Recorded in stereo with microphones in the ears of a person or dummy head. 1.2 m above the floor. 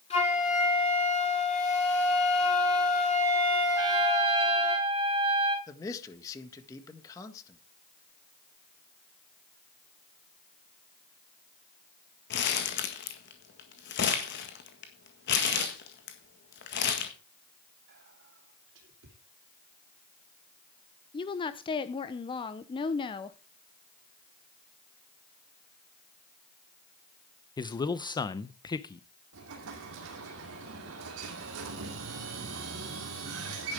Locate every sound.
0.1 s a flute: 30° left (ahead or behind), 3.5 m
3.8 s a trumpet: 30° right (ahead or behind), 1.8 m
5.7 s a man speaking: 15° left (ahead or behind), 1.6 m
12.3 s crumpling: 50° left (ahead or behind), 1.7 m
17.9 s whispering: 70° right (ahead or behind), 3 m
21.1 s a woman speaking: 25° left (ahead or behind), 0.6 m
27.6 s a man speaking: 20° left (ahead or behind), 0.6 m
29.3 s an explosion: 70° right (ahead or behind), 2 m